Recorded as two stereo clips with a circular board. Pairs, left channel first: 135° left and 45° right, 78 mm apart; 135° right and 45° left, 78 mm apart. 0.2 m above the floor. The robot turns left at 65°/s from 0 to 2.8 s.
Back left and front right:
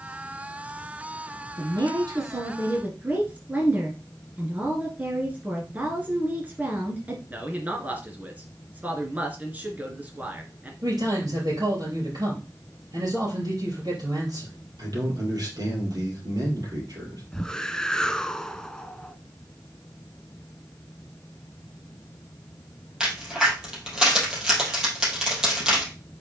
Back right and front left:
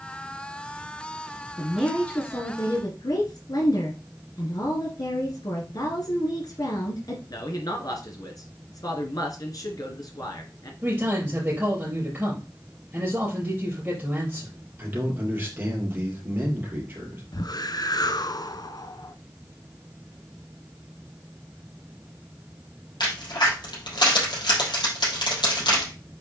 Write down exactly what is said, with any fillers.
The marriage was celebrated with great splendor, and all the fairies for a thousand leagues round... Ad- no, he had not lost his wits. His father must and should go to the squire. And three times have they called on you to come, and as often did you forget to answer. I don't understand these men creatures.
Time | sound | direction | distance
1.6 | a woman speaking | 30° right | 2.5 m
7.3 | a man speaking | 110° right | 2.5 m
10.8 | a man speaking | 25° right | 5 m
14.8 | a man speaking | 15° right | 4.5 m
17.3 | a whoosh | 145° right | 0.6 m
23.0 | a crack | 125° right | 4 m